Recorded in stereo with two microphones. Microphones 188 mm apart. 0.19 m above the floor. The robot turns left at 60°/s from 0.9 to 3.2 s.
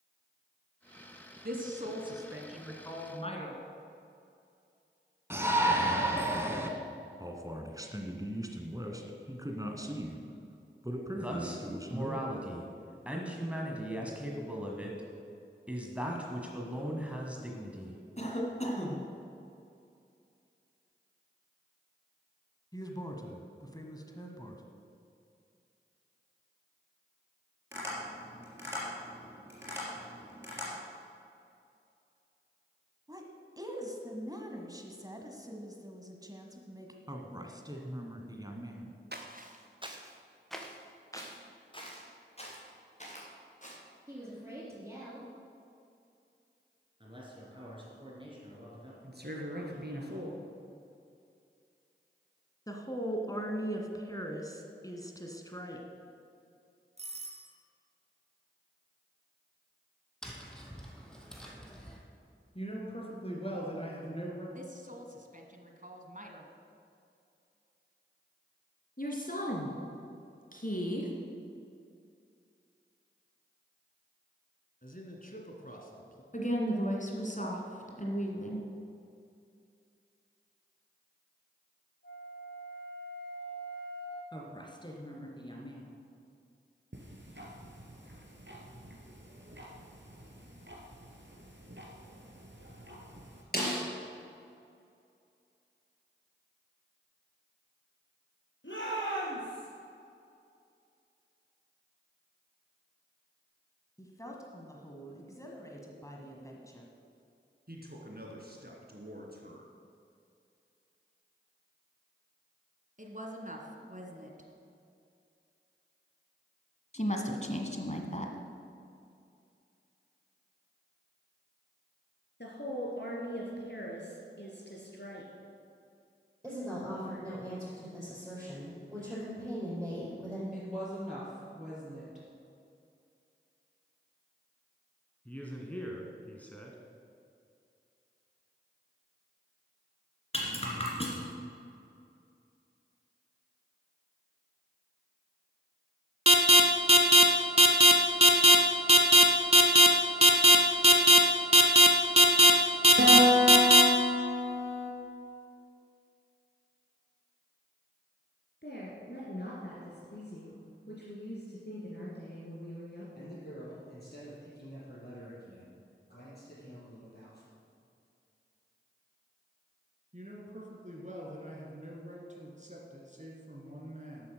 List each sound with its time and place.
1.4 s a woman speaking: 110° right, 1.9 m; by 3.6 s 145° left, 1.9 m
5.3 s a shout: 15° right (ahead or behind), 1.6 m
7.2 s a man speaking: 20° right (ahead or behind), 1.5 m
11.2 s a man speaking: 5° right (ahead or behind), 1.4 m
18.2 s a cough: 35° left (ahead or behind), 2 m
22.7 s a man speaking: 20° left (ahead or behind), 1.4 m
27.7 s tapping: 10° right (ahead or behind), 4.5 m
33.1 s a woman speaking: 20° right (ahead or behind), 1.4 m
37.1 s a woman speaking: 20° right (ahead or behind), 1.5 m
39.1 s footsteps: 55° right (ahead or behind), 1.8 m; by 43.8 s 40° left (ahead or behind), 5.5 m
44.1 s a woman speaking: 15° right (ahead or behind), 4.5 m
47.0 s a man speaking: 25° right (ahead or behind), 3.5 m
49.0 s a man speaking: 55° right (ahead or behind), 2.5 m
52.7 s a woman speaking: 15° left (ahead or behind), 1.5 m
57.0 s a doorbell: 35° right (ahead or behind), 2 m
60.2 s tapping: 5° left (ahead or behind), 2 m
62.5 s a man speaking: 30° left (ahead or behind), 2.5 m
64.5 s a woman speaking: 40° right (ahead or behind), 1.4 m
69.0 s a woman speaking: 45° left (ahead or behind), 2.5 m
74.8 s a man speaking: 45° left (ahead or behind), 2.0 m
76.3 s a woman speaking: 40° left (ahead or behind), 2 m
82.0 s a flute: 55° left (ahead or behind), 5.5 m
84.3 s a woman speaking: 25° left (ahead or behind), 2.5 m
86.9 s ticking: 70° right (ahead or behind), 2 m
93.5 s a snare drum: 55° left (ahead or behind), 4 m
98.6 s a shout: 70° left (ahead or behind), 4.5 m
104.0 s a woman speaking: 15° left (ahead or behind), 1.4 m
107.7 s a man speaking: 55° right (ahead or behind), 2.5 m
113.0 s a woman speaking: 40° right (ahead or behind), 1.8 m
116.9 s a woman speaking: 35° left (ahead or behind), 1.4 m
122.4 s a woman speaking: 60° left (ahead or behind), 3 m
126.4 s a woman speaking: 10° right (ahead or behind), 5 m
130.5 s a woman speaking: 5° right (ahead or behind), 4.5 m
135.2 s a man speaking: 10° left (ahead or behind), 1.5 m
140.3 s a rattle: 30° left (ahead or behind), 2.5 m
146.3 s an alarm: 30° right (ahead or behind), 1.2 m
153.0 s a guitar: 75° right (ahead or behind), 3.5 m
158.6 s a woman speaking: 60° left (ahead or behind), 2.5 m
163.2 s a man speaking: 55° left (ahead or behind), 5.5 m
170.1 s a man speaking: 40° right (ahead or behind), 2 m